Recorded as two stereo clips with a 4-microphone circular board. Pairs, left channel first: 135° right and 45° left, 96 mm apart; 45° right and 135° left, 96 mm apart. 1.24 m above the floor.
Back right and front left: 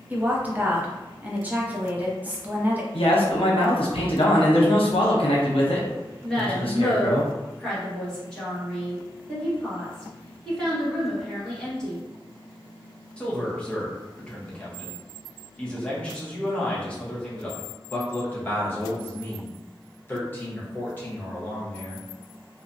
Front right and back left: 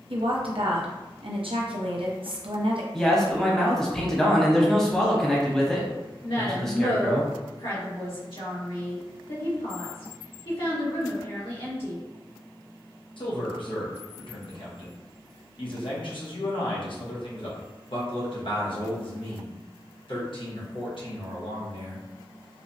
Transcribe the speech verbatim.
He walked about and ejaculated splenetic. Yes, but my mouth is painted on and there's no swallow connected with it. None of no, cried the voice of John Reed. Then he paused. He found the room apparently empty. Silver, sir, returned the captain. He's as anxious as you and I to smother things up. Buck looked about as old as me. Thirteen or fourteen or along there.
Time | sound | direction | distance
0.1 | a woman speaking | 115° left | 0.7 m
2.9 | a man speaking | 130° right | 0.8 m
6.2 | a woman speaking | 55° right | 1.5 m
13.2 | a man speaking | 60° right | 0.9 m
17.9 | a man speaking | 70° right | 1.2 m